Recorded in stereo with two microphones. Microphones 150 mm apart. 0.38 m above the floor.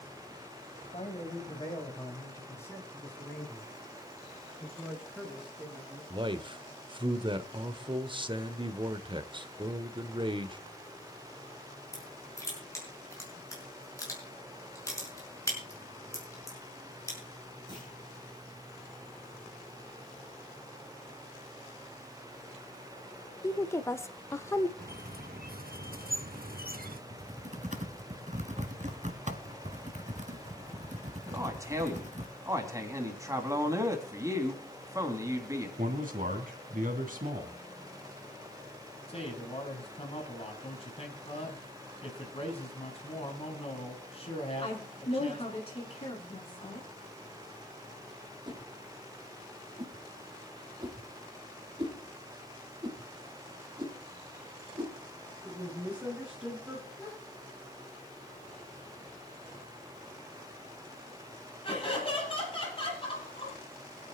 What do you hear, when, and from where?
0.9 s a man speaking: 45° left (ahead or behind), 2.5 m; by 6.0 s 5° right (ahead or behind), 7 m
6.1 s a man speaking: 35° right (ahead or behind), 0.9 m
11.9 s crushing: 20° left (ahead or behind), 5 m
17.7 s a clunk: 30° left (ahead or behind), 5.5 m
23.4 s a woman speaking: 20° left (ahead or behind), 0.8 m
24.8 s a squeak: 80° right, 0.7 m
27.1 s typing on a keyboard: 50° right (ahead or behind), 1.5 m
31.3 s a man speaking: 20° right (ahead or behind), 2.5 m
35.8 s a man speaking: 65° right (ahead or behind), 3 m
39.1 s a man speaking: 40° left (ahead or behind), 4 m
44.6 s a woman speaking: 40° left (ahead or behind), 5.5 m
48.5 s a whoosh: 30° right (ahead or behind), 4 m
55.4 s a woman speaking: 10° right (ahead or behind), 7.5 m
57.0 s a gasp: 15° left (ahead or behind), 9 m
61.6 s laughter: 35° left (ahead or behind), 9 m